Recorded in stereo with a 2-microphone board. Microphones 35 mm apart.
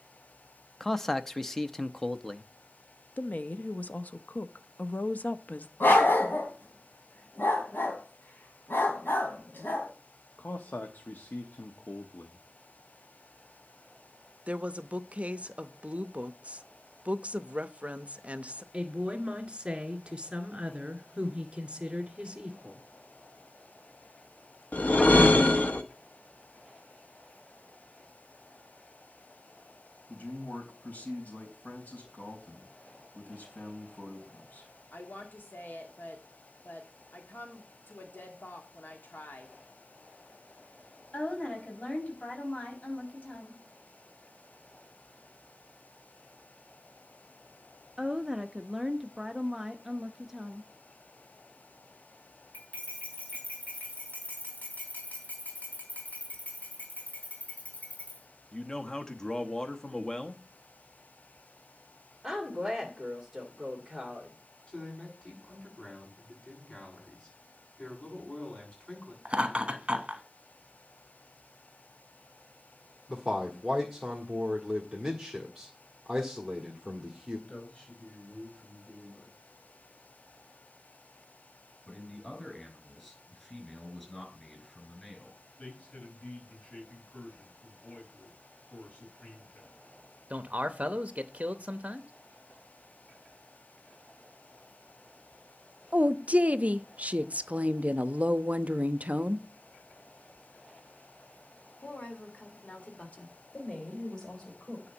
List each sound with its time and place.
0.8 s a man speaking: 10° left (ahead or behind), 0.6 m
3.2 s a woman speaking: 50° left (ahead or behind), 0.6 m
5.8 s a dog barking: 85° left, 2.5 m
10.4 s a man speaking: 60° left (ahead or behind), 0.9 m
14.5 s a woman speaking: 40° right (ahead or behind), 0.6 m
18.7 s a woman speaking: 30° right (ahead or behind), 2.0 m
24.7 s a whoosh: 50° left (ahead or behind), 0.9 m
30.1 s a man speaking: 45° left (ahead or behind), 3.5 m
34.9 s a woman speaking: 65° left (ahead or behind), 1.7 m
41.1 s a woman speaking: 45° left (ahead or behind), 4 m
48.0 s a woman speaking: 10° right (ahead or behind), 0.6 m
52.5 s cutlery clinking: 50° left (ahead or behind), 3.5 m
58.5 s a man speaking: 15° left (ahead or behind), 1.0 m
62.2 s a woman speaking: 5° right (ahead or behind), 2 m
64.7 s a man speaking: 35° left (ahead or behind), 7 m
69.2 s laughter: 30° right (ahead or behind), 1.1 m
73.1 s a man speaking: 5° right (ahead or behind), 1.6 m
77.5 s a man speaking: 35° left (ahead or behind), 4.5 m
81.9 s a man speaking: 15° left (ahead or behind), 7 m
85.6 s a man speaking: 45° left (ahead or behind), 4.5 m
90.3 s a man speaking: 35° right (ahead or behind), 0.7 m
95.9 s a woman speaking: 45° right (ahead or behind), 0.6 m
101.8 s a woman speaking: 45° left (ahead or behind), 2 m
103.5 s a woman speaking: 15° left (ahead or behind), 3 m